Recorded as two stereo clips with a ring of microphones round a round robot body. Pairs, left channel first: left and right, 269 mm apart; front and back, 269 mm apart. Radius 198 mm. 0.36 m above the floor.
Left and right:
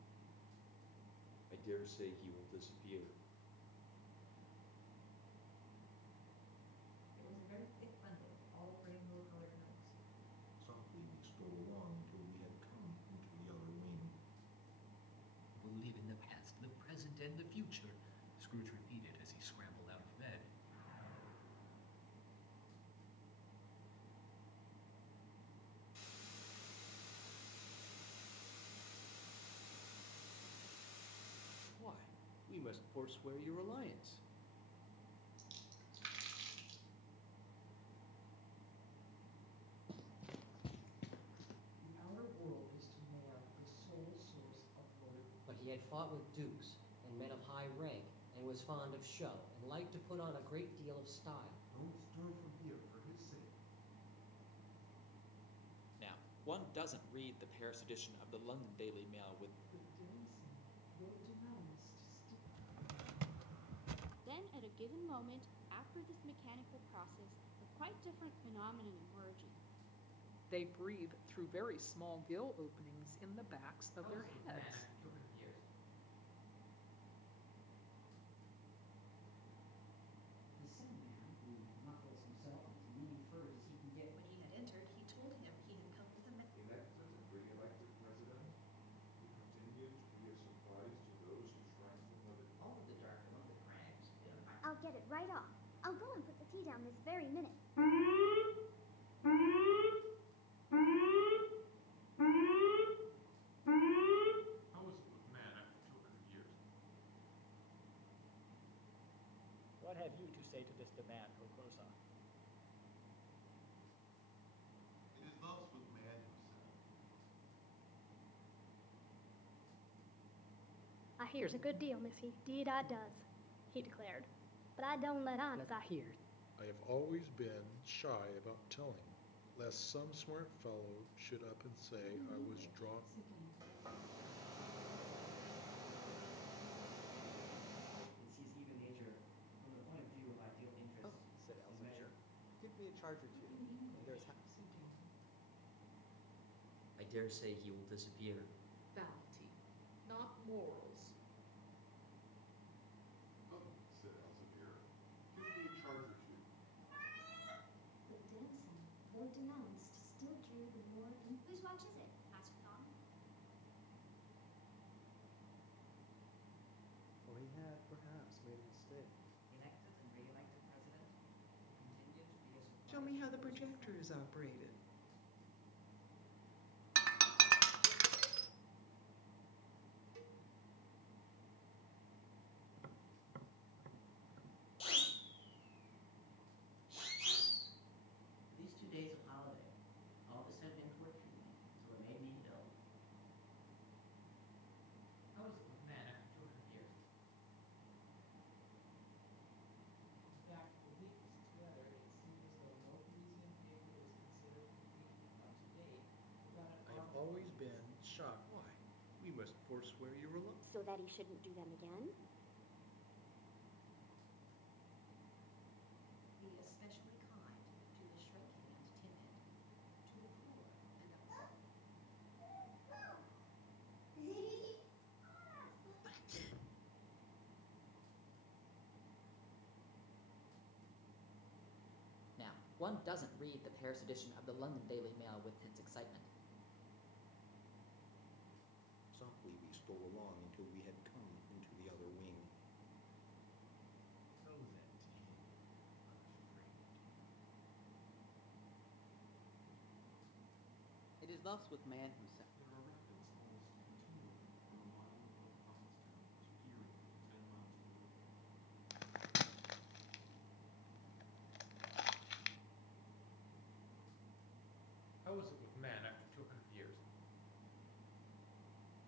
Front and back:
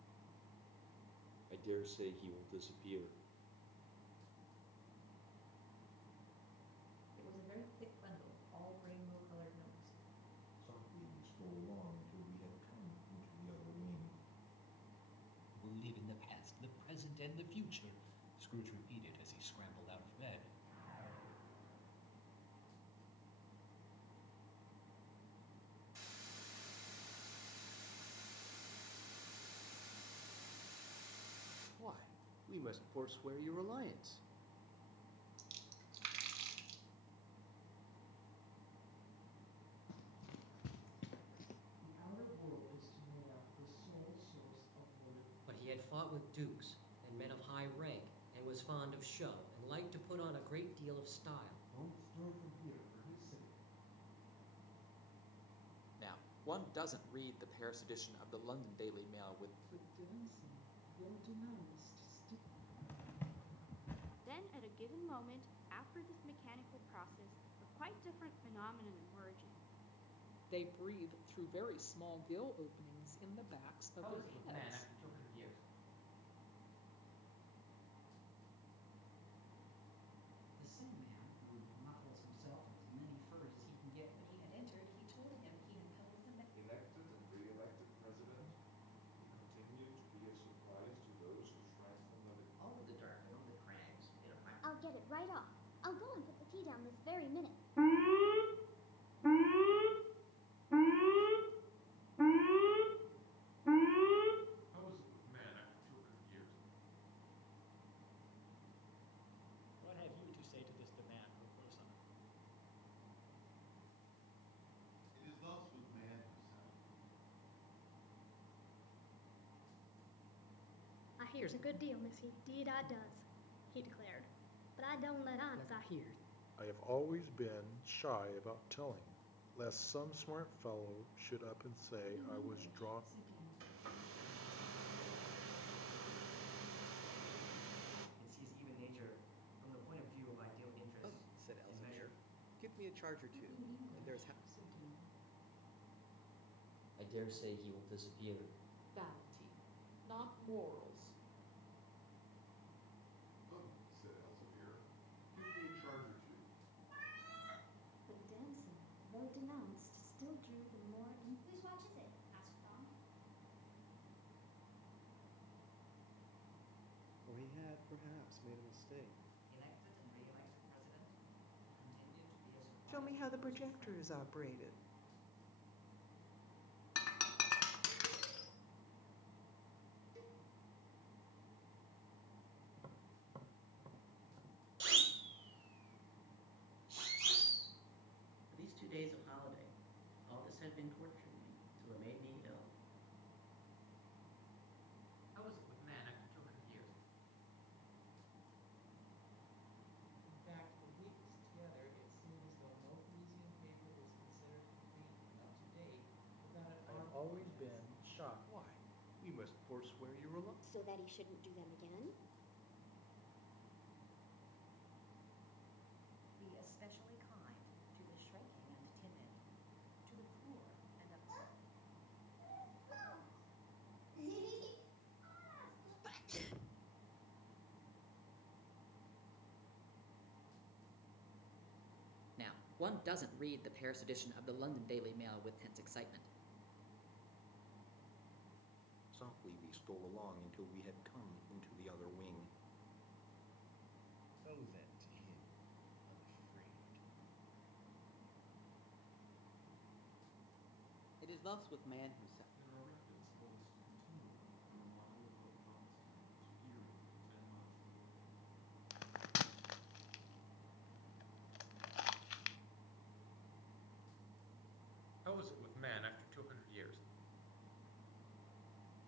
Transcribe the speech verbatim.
I dare say he will disappear. It was a very thick bundle, all rainbow-colored notes. Softly we strolled on until we had come into the other wing. We'll live in the past, the present, and the future, Scrooge repeated as he scrambled out of bed. Why, we must forswear your alliance. The outer world is to man the sole source of motive. But he had fought with dukes and men of high rank, and was fond of show, and liked to put on a great deal of style. Don't stir from here for his sake. Now, one doesn't read the Paris edition of the London Daily Mail with the dancing, well-denounced stick. Then, at a given moment, after this mechanical process, a quite different phenomenon emerges. They breathe through very small gill openings in the backs of their heads. The Sandman, who muffles himself with as many furs as he can get. When he had entered, he told him he had come with a message. Elected and re-elected president, he continued to be a surprise to those who shrank from the... Oh, the dark one, the crags. I'll get it right off. I'll go and put the tea down this very minute. How is it with man after two hundred years? What have you to say to this demand, Hokosan? It is thus with man himself. I hears a good deal, missy. Deed I does, he declared. But I don't let on as I hears. I have always been shy about telling, lest some smart fellow should up and say I was drunk. It sees even nature from the point of view of ideal interests. Oh, said Elzevir. Give me a charge or two, and there's half. I dare say he will disappear. Bounty, not morals. Oh, said Elzevir. Give me a charge or two. But dancing, though denounced, still drew the more... In- Whose watch is it? Asked Tom. For he had, perhaps, made a mistake. Elected and re-elected president, he continued to be a surprise. Show me how the projector is operated. These two days of holiday, all this had been torturing me, till it made me ill. How is it with man after two hundred years? In fact, for weeks together, it seemed as though no Parisian paper was considered complete and up to date without an I have always been shocked. Why? We must forswear your alliance. So that he shouldn't do them again? Be especially kind to the shrinking and timid, to the poor and upset. But now, one doesn't read the Paris edition of the London Daily Mail with tense excitement. Softly we stole along until we had come into the other wing. Go then to him, unafraid. It is thus with man himself. There are records almost continually from the model of Potsdam to here ten miles further. How is it with man after two hundred years?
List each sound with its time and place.
1.5 s a man speaking: 130° left, 1.3 m
7.2 s a woman speaking: 105° left, 5 m
10.6 s a man speaking: 80° right, 2 m
15.6 s a man speaking: 65° left, 2.5 m
20.6 s a whoosh: 100° left, 3.5 m
25.9 s a hiss: 105° left, 7 m
31.8 s a man speaking: 125° left, 1.2 m
35.4 s a splash: 145° right, 1.1 m
39.9 s running footsteps: 20° right, 0.8 m; by 41.6 s 65° left, 0.9 m
41.8 s a woman speaking: 115° right, 3.5 m
45.5 s a man speaking: 160° right, 1.8 m
51.7 s a man speaking: 100° right, 2 m
56.0 s a man speaking: 60° left, 1.5 m
59.7 s a woman speaking: 135° left, 5 m
62.5 s a cupboard door: 85° right, 0.6 m
64.3 s a woman speaking: 75° right, 0.8 m
70.5 s a woman speaking: 10° left, 0.9 m
74.0 s a man speaking: 95° left, 4 m
80.6 s a man speaking: 170° left, 3 m
84.2 s a woman speaking: 65° right, 2.5 m
86.5 s a man speaking: 160° left, 8.5 m
92.6 s a man speaking: 160° left, 7.5 m
94.6 s a woman speaking: 35° left, 1.2 m
97.8 s an alarm: 100° left, 6 m
104.7 s a man speaking: 130° right, 3.5 m
109.8 s a man speaking: 10° right, 2.0 m
115.1 s a man speaking: 115° right, 5 m
121.2 s a woman speaking: 5° right, 1.2 m
126.6 s a man speaking: 75° left, 1.0 m
132.0 s a woman speaking: 145° left, 5 m
133.6 s a hair dryer: 165° right, 1.4 m
138.2 s a man speaking: 160° left, 4.5 m
141.0 s a man speaking: 155° left, 0.9 m
143.3 s a woman speaking: 105° left, 5 m
147.0 s a man speaking: 110° right, 1.9 m
148.9 s a woman speaking: 120° right, 1.7 m
153.5 s a man speaking: 135° right, 6 m
155.4 s a cat meowing: 130° right, 3.5 m
158.1 s a woman speaking: 100° left, 4.5 m
161.4 s a woman speaking: 115° right, 2.5 m
167.3 s a man speaking: 155° left, 1.0 m
169.5 s a man speaking: 145° right, 3.5 m
172.9 s a woman speaking: 75° left, 1.7 m
176.9 s breaking glass: 50° right, 0.9 m
180.2 s a cowbell: 105° right, 1.8 m
182.8 s tapping: 110° right, 0.6 m
184.8 s a siren: 155° left, 2.5 m; by 187.7 s 175° right, 5 m
188.5 s a man speaking: 135° left, 6 m
195.3 s a man speaking: 155° left, 5.5 m
200.3 s a woman speaking: 135° left, 7 m
206.9 s a man speaking: 100° right, 1.2 m
208.5 s a man speaking: 90° right, 1.2 m
210.6 s a woman speaking: 15° right, 1.2 m
216.4 s a woman speaking: 100° left, 3 m
221.3 s a child speaking: 165° left, 8 m
226.0 s a sneeze: 85° left, 1.2 m
232.4 s a man speaking: 155° left, 1.0 m
239.1 s a man speaking: 80° left, 1.6 m
244.4 s a man speaking: 130° left, 1.7 m
251.2 s a man speaking: 40° left, 0.8 m
252.6 s a man speaking: 130° right, 3.5 m
258.9 s a bell: 40° left, 0.5 m
265.2 s a man speaking: 145° left, 1.9 m